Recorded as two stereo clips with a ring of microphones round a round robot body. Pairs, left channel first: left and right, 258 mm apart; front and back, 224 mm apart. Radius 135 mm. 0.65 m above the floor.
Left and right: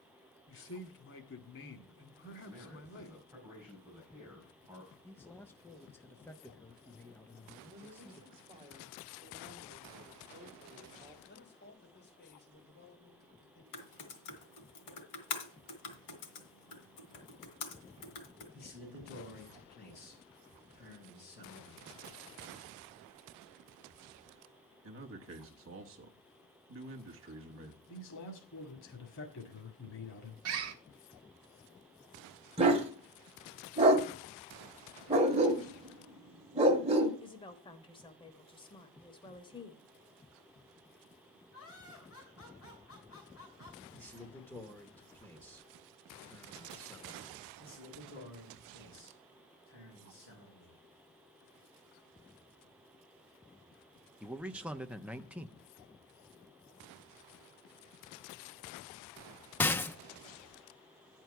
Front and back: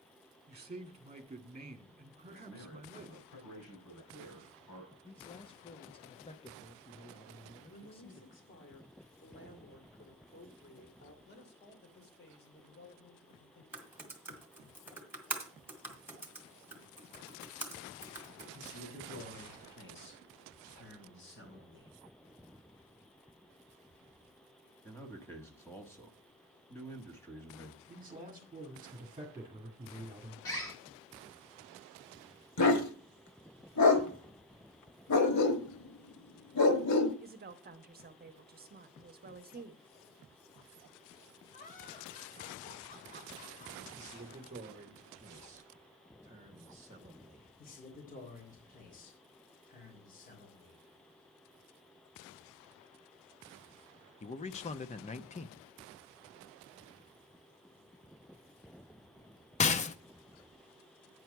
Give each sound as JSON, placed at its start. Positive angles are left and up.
{"t": 0.5, "sound": "a man speaking", "azimuth_deg": 120, "distance_m": 1.7}
{"t": 2.3, "sound": "a man speaking", "azimuth_deg": -10, "distance_m": 4.0}
{"t": 5.0, "sound": "a man speaking", "azimuth_deg": 20, "distance_m": 0.8}
{"t": 7.7, "sound": "a woman speaking", "azimuth_deg": -20, "distance_m": 1.8}
{"t": 11.2, "sound": "a man speaking", "azimuth_deg": 40, "distance_m": 3.0}
{"t": 13.7, "sound": "typing on a keyboard", "azimuth_deg": 100, "distance_m": 2.5}
{"t": 18.5, "sound": "a man speaking", "azimuth_deg": 35, "distance_m": 5.0}
{"t": 24.8, "sound": "a man speaking", "azimuth_deg": -80, "distance_m": 1.3}
{"t": 27.9, "sound": "a man speaking", "azimuth_deg": 110, "distance_m": 2.0}
{"t": 30.4, "sound": "a bird", "azimuth_deg": -75, "distance_m": 1.0}
{"t": 32.6, "sound": "a dog barking", "azimuth_deg": -25, "distance_m": 1.3}
{"t": 37.2, "sound": "a woman speaking", "azimuth_deg": 155, "distance_m": 1.0}
{"t": 41.5, "sound": "laughter", "azimuth_deg": 55, "distance_m": 2.5}
{"t": 43.9, "sound": "a man speaking", "azimuth_deg": 165, "distance_m": 1.0}
{"t": 47.6, "sound": "a man speaking", "azimuth_deg": 50, "distance_m": 3.5}
{"t": 54.2, "sound": "a man speaking", "azimuth_deg": -10, "distance_m": 0.6}
{"t": 59.6, "sound": "a rattle", "azimuth_deg": 15, "distance_m": 0.5}